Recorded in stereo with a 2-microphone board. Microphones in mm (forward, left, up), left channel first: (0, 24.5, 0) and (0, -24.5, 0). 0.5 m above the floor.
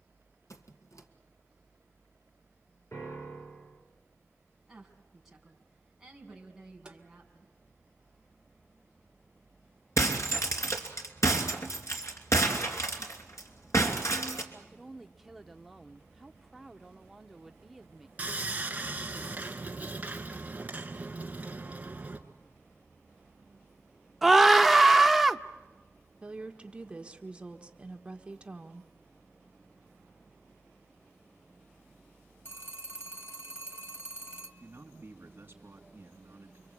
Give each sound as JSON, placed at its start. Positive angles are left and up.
{"t": 0.5, "sound": "a squeak", "side_deg": 80, "distance_m": 1.7}
{"t": 2.9, "sound": "a piano", "side_deg": 60, "distance_m": 5.5}
{"t": 4.7, "sound": "a woman speaking", "side_deg": -5, "distance_m": 5.5}
{"t": 6.8, "sound": "tapping", "side_deg": -15, "distance_m": 2.0}
{"t": 10.0, "sound": "breaking glass", "side_deg": 75, "distance_m": 3.0}
{"t": 14.5, "sound": "a woman speaking", "side_deg": 0, "distance_m": 0.8}
{"t": 18.2, "sound": "sawing", "side_deg": -30, "distance_m": 1.8}
{"t": 24.2, "sound": "a scream", "side_deg": 0, "distance_m": 0.7}
{"t": 26.2, "sound": "a woman speaking", "side_deg": -20, "distance_m": 1.4}
{"t": 32.5, "sound": "a phone ringing", "side_deg": 50, "distance_m": 2.0}
{"t": 34.6, "sound": "a man speaking", "side_deg": -40, "distance_m": 4.0}